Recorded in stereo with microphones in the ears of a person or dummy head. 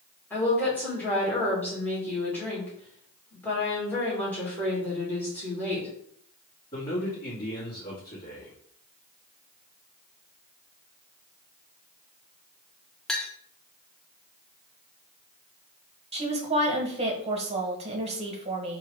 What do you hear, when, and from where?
0.3 s a woman speaking: 10° left (ahead or behind), 2.5 m
6.7 s a man speaking: 30° left (ahead or behind), 2 m
13.1 s a clink: 5° left (ahead or behind), 0.6 m
16.1 s a woman speaking: 30° right (ahead or behind), 1.2 m